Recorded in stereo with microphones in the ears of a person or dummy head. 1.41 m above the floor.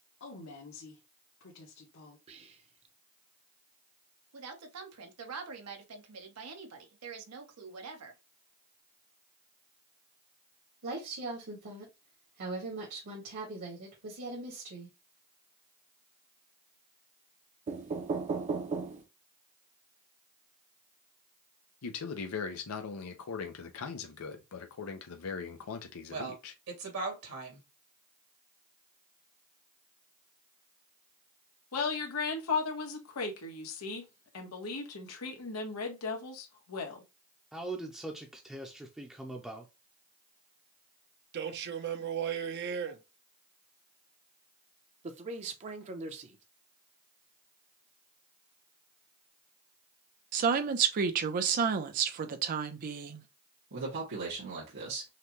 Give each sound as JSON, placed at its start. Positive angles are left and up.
{"t": 0.2, "sound": "a woman speaking", "side_deg": 75, "distance_m": 1.2}
{"t": 2.3, "sound": "whispering", "side_deg": -35, "distance_m": 0.9}
{"t": 4.3, "sound": "a woman speaking", "side_deg": -85, "distance_m": 1.3}
{"t": 10.8, "sound": "a woman speaking", "side_deg": -75, "distance_m": 2.5}
{"t": 17.7, "sound": "knocking", "side_deg": -35, "distance_m": 0.7}
{"t": 21.8, "sound": "a man speaking", "side_deg": 80, "distance_m": 0.6}
{"t": 26.1, "sound": "a woman speaking", "side_deg": -80, "distance_m": 2.5}
{"t": 31.7, "sound": "a woman speaking", "side_deg": 80, "distance_m": 1.3}
{"t": 37.5, "sound": "a man speaking", "side_deg": -5, "distance_m": 0.6}
{"t": 41.3, "sound": "a man speaking", "side_deg": -55, "distance_m": 0.8}
{"t": 45.0, "sound": "a man speaking", "side_deg": -35, "distance_m": 0.8}
{"t": 50.3, "sound": "a woman speaking", "side_deg": -45, "distance_m": 0.7}
{"t": 53.7, "sound": "a man speaking", "side_deg": -65, "distance_m": 2.5}